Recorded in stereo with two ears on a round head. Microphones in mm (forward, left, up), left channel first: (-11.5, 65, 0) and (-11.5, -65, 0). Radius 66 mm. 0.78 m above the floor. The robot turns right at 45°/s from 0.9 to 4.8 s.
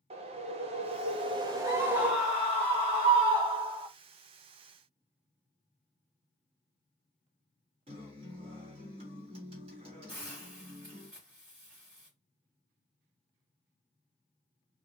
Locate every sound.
0.1 s a whoosh: 65° right, 0.5 m; by 2.4 s straight ahead, 0.5 m
1.6 s a scream: 130° right, 1.2 m; by 3.9 s 30° right, 1.2 m
7.9 s a guitar: 35° right (ahead or behind), 1.2 m
10.1 s a hiss: 5° right (ahead or behind), 1.6 m